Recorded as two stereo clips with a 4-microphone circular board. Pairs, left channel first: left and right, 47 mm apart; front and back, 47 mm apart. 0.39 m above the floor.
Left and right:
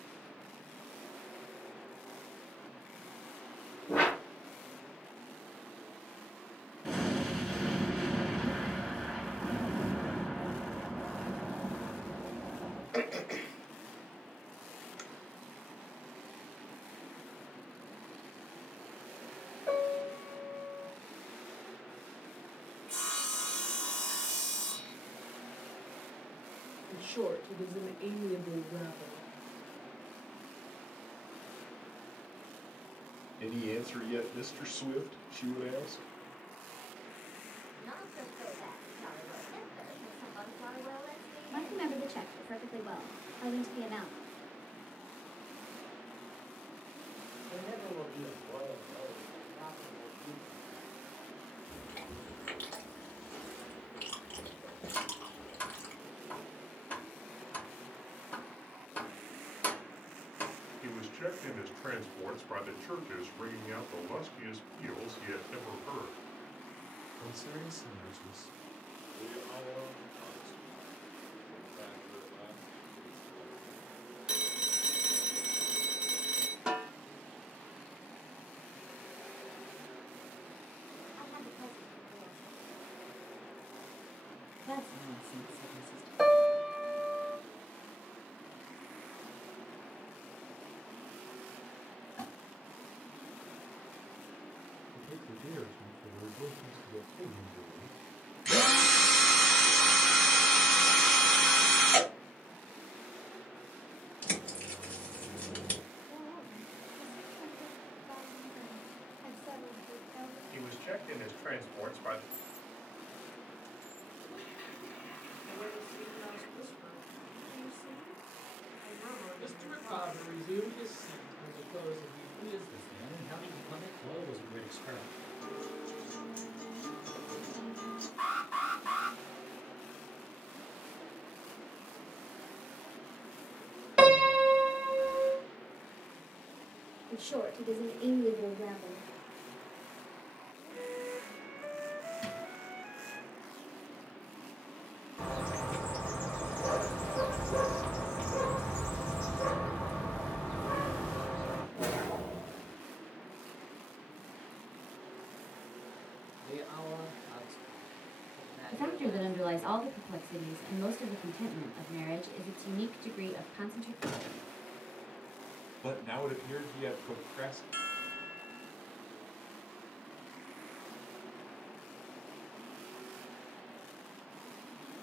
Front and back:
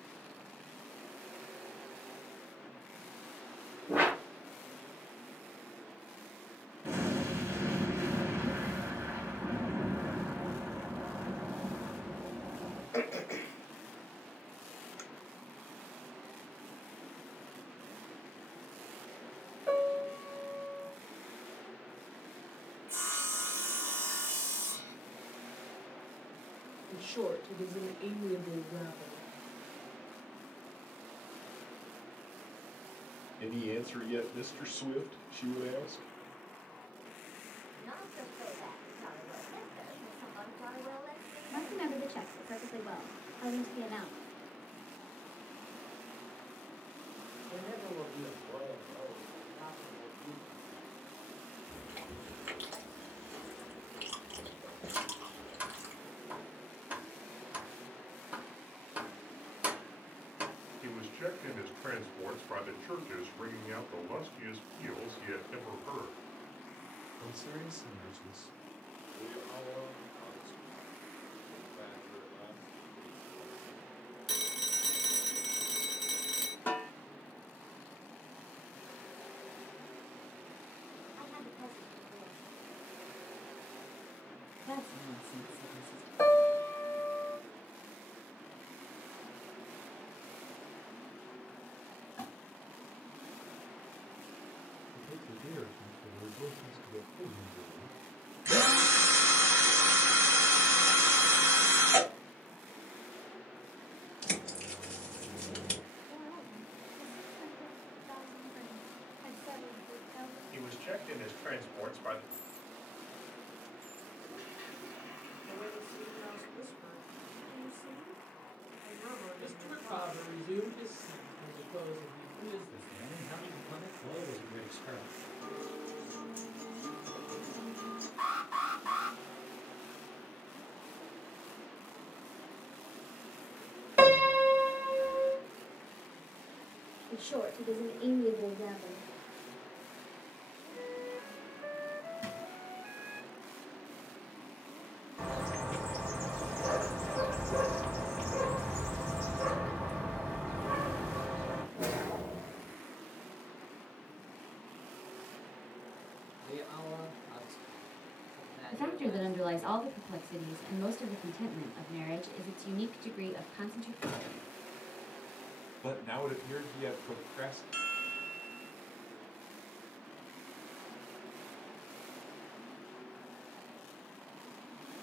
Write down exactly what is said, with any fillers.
In short, it is an amiable rabble. Any answer yet, Mister Swift? She would ask. Not so that, Must remember the checks perfectly well. Owing to the amount. He was checked in his transports by the churches ringing out the lustiest peals he had ever heard. Considering synergies. That's nonsense. Take the deer from the resources to get things He was checked in his transports by the Mister Father resumed his seat as a close of Who is this man and how did he become it? Well, it was a great experiment. In short, it is an amiable rabble. The factor that underlies all the complexities and most of the contentment of marriage is its unique degree of concentration. But now it appeared he had procrastinated.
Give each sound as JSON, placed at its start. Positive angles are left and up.
{"t": 3.9, "sound": "a whoosh", "azimuth_deg": 130, "distance_m": 1.2}
{"t": 6.8, "sound": "an explosion", "azimuth_deg": 165, "distance_m": 1.4}
{"t": 12.9, "sound": "throat clearing", "azimuth_deg": 10, "distance_m": 0.8}
{"t": 19.7, "sound": "a piano", "azimuth_deg": 110, "distance_m": 2.0}
{"t": 22.9, "sound": "sawing", "azimuth_deg": 155, "distance_m": 1.7}
{"t": 26.9, "sound": "a woman speaking", "azimuth_deg": -90, "distance_m": 0.8}
{"t": 33.4, "sound": "a man speaking", "azimuth_deg": 25, "distance_m": 1.4}
{"t": 37.8, "sound": "a woman speaking", "azimuth_deg": -165, "distance_m": 1.1}
{"t": 41.5, "sound": "a woman speaking", "azimuth_deg": 15, "distance_m": 0.8}
{"t": 47.5, "sound": "a man speaking", "azimuth_deg": 125, "distance_m": 1.5}
{"t": 51.7, "sound": "chewing", "azimuth_deg": 130, "distance_m": 1.4}
{"t": 55.0, "sound": "tapping", "azimuth_deg": 130, "distance_m": 0.6}
{"t": 60.8, "sound": "a man speaking", "azimuth_deg": 180, "distance_m": 1.3}
{"t": 67.2, "sound": "a man speaking", "azimuth_deg": -155, "distance_m": 0.8}
{"t": 69.1, "sound": "a man speaking", "azimuth_deg": 40, "distance_m": 1.4}
{"t": 74.3, "sound": "a phone ringing", "azimuth_deg": -90, "distance_m": 0.5}
{"t": 76.7, "sound": "a snare drum", "azimuth_deg": -20, "distance_m": 0.8}
{"t": 81.2, "sound": "a woman speaking", "azimuth_deg": 100, "distance_m": 1.6}
{"t": 84.7, "sound": "a woman speaking", "azimuth_deg": 20, "distance_m": 1.2}
{"t": 86.2, "sound": "a piano", "azimuth_deg": 0, "distance_m": 0.7}
{"t": 92.2, "sound": "a splash", "azimuth_deg": 45, "distance_m": 1.4}
{"t": 94.9, "sound": "a man speaking", "azimuth_deg": -65, "distance_m": 1.0}
{"t": 98.5, "sound": "a drill", "azimuth_deg": 165, "distance_m": 1.1}
{"t": 104.2, "sound": "a bird", "azimuth_deg": 60, "distance_m": 1.1}
{"t": 106.1, "sound": "a woman speaking", "azimuth_deg": 135, "distance_m": 1.8}
{"t": 110.5, "sound": "a man speaking", "azimuth_deg": 70, "distance_m": 1.5}
{"t": 112.3, "sound": "a dropped coin", "azimuth_deg": 100, "distance_m": 1.7}
{"t": 114.1, "sound": "a toilet flushing", "azimuth_deg": 115, "distance_m": 1.7}
{"t": 115.5, "sound": "a woman speaking", "azimuth_deg": 150, "distance_m": 1.9}
{"t": 119.4, "sound": "a woman speaking", "azimuth_deg": 160, "distance_m": 1.9}
{"t": 122.4, "sound": "a man speaking", "azimuth_deg": 20, "distance_m": 1.2}
{"t": 124.0, "sound": "a man speaking", "azimuth_deg": -15, "distance_m": 1.2}
{"t": 125.4, "sound": "a guitar", "azimuth_deg": 145, "distance_m": 0.8}
{"t": 128.2, "sound": "an alarm", "azimuth_deg": 100, "distance_m": 2.5}
{"t": 134.0, "sound": "a piano", "azimuth_deg": -155, "distance_m": 0.6}
{"t": 137.1, "sound": "a woman speaking", "azimuth_deg": -5, "distance_m": 1.1}
{"t": 140.7, "sound": "a flute", "azimuth_deg": 165, "distance_m": 1.2}
{"t": 142.2, "sound": "a drawer", "azimuth_deg": 165, "distance_m": 1.5}
{"t": 145.2, "sound": "a bird", "azimuth_deg": 120, "distance_m": 1.9}
{"t": 151.7, "sound": "a whoosh", "azimuth_deg": 120, "distance_m": 1.3}
{"t": 156.4, "sound": "a man speaking", "azimuth_deg": -105, "distance_m": 1.2}
{"t": 158.7, "sound": "a woman speaking", "azimuth_deg": -125, "distance_m": 0.9}
{"t": 164.0, "sound": "a gunshot", "azimuth_deg": 10, "distance_m": 0.7}
{"t": 165.8, "sound": "a man speaking", "azimuth_deg": 35, "distance_m": 1.7}
{"t": 167.7, "sound": "a chime", "azimuth_deg": 65, "distance_m": 0.6}